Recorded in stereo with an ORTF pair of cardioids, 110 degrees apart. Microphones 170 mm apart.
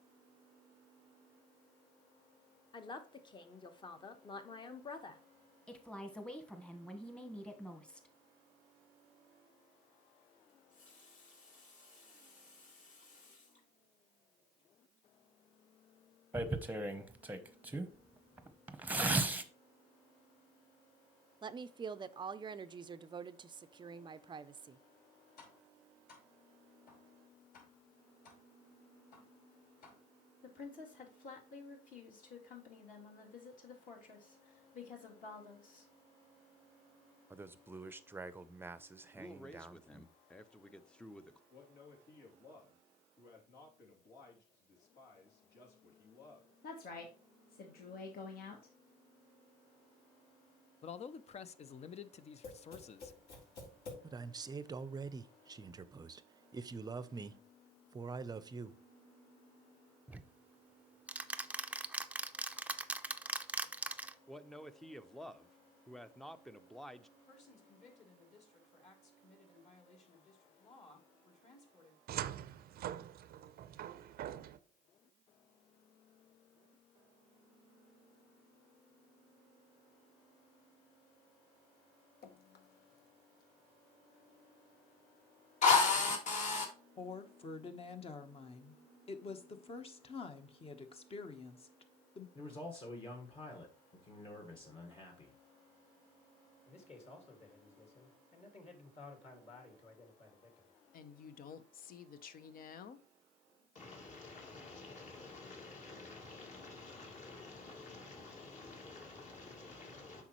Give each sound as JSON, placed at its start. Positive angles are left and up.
{"t": 2.7, "sound": "a man speaking", "azimuth_deg": 25, "distance_m": 1.2}
{"t": 5.7, "sound": "a woman speaking", "azimuth_deg": 5, "distance_m": 1.4}
{"t": 10.5, "sound": "a running tap", "azimuth_deg": 50, "distance_m": 4.0}
{"t": 16.3, "sound": "tearing paper", "azimuth_deg": -10, "distance_m": 0.9}
{"t": 21.4, "sound": "a woman speaking", "azimuth_deg": -25, "distance_m": 0.5}
{"t": 25.4, "sound": "tapping", "azimuth_deg": 65, "distance_m": 5.0}
{"t": 30.4, "sound": "a woman speaking", "azimuth_deg": 50, "distance_m": 3.0}
{"t": 37.3, "sound": "a man speaking", "azimuth_deg": -10, "distance_m": 0.7}
{"t": 39.1, "sound": "a man speaking", "azimuth_deg": 5, "distance_m": 0.6}
{"t": 41.5, "sound": "a man speaking", "azimuth_deg": 70, "distance_m": 3.0}
{"t": 46.6, "sound": "a woman speaking", "azimuth_deg": 60, "distance_m": 1.4}
{"t": 50.8, "sound": "a man speaking", "azimuth_deg": 35, "distance_m": 0.6}
{"t": 52.4, "sound": "tapping", "azimuth_deg": 65, "distance_m": 4.0}
{"t": 54.0, "sound": "a man speaking", "azimuth_deg": -25, "distance_m": 0.6}
{"t": 60.1, "sound": "ticking", "azimuth_deg": -10, "distance_m": 0.6}
{"t": 64.3, "sound": "a man speaking", "azimuth_deg": 0, "distance_m": 0.6}
{"t": 67.3, "sound": "a woman speaking", "azimuth_deg": 40, "distance_m": 3.5}
{"t": 72.1, "sound": "a cupboard door", "azimuth_deg": -60, "distance_m": 0.6}
{"t": 82.2, "sound": "dripping", "azimuth_deg": 65, "distance_m": 1.1}
{"t": 85.6, "sound": "a drill", "azimuth_deg": 45, "distance_m": 2.0}
{"t": 87.0, "sound": "a woman speaking", "azimuth_deg": 35, "distance_m": 1.2}
{"t": 92.3, "sound": "a man speaking", "azimuth_deg": 30, "distance_m": 1.6}
{"t": 96.7, "sound": "a man speaking", "azimuth_deg": 35, "distance_m": 2.5}
{"t": 100.9, "sound": "a woman speaking", "azimuth_deg": 55, "distance_m": 0.9}
{"t": 103.8, "sound": "boiling", "azimuth_deg": 45, "distance_m": 2.0}